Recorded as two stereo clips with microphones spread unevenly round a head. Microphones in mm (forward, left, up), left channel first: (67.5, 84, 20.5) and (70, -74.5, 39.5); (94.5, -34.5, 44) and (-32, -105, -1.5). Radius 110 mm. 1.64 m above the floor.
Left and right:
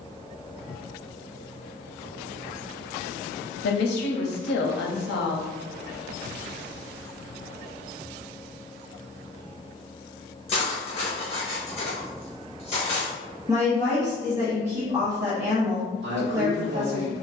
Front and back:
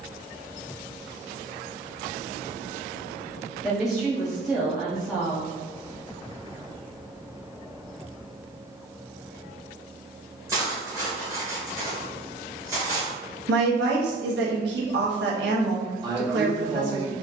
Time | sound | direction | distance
3.6 | a woman speaking | 120° left | 0.6 m
10.5 | cutlery clinking | 115° left | 0.7 m
13.5 | a woman speaking | 165° right | 0.9 m
16.0 | a man speaking | 95° right | 1.0 m